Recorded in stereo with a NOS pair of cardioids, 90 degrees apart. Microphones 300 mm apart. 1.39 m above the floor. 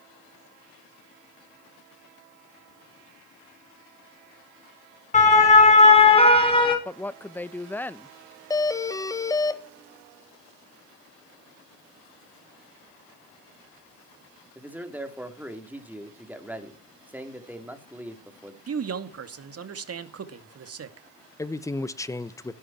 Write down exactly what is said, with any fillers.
But what could they do then? The visitor therefore hurried Jijiu to get ready, saying that they must leave before... Few young persons understand cooking for the sick. Everything was changed with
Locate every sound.
5.1 s a siren: 20° left, 6 m; by 6.8 s 15° left, 5.5 m
6.8 s a woman speaking: 5° left, 1.0 m
8.5 s a doorbell: 10° left, 1.6 m
14.6 s a man speaking: 5° right, 3.5 m
18.7 s a man speaking: 50° right, 2.5 m
21.4 s a man speaking: 10° left, 1.3 m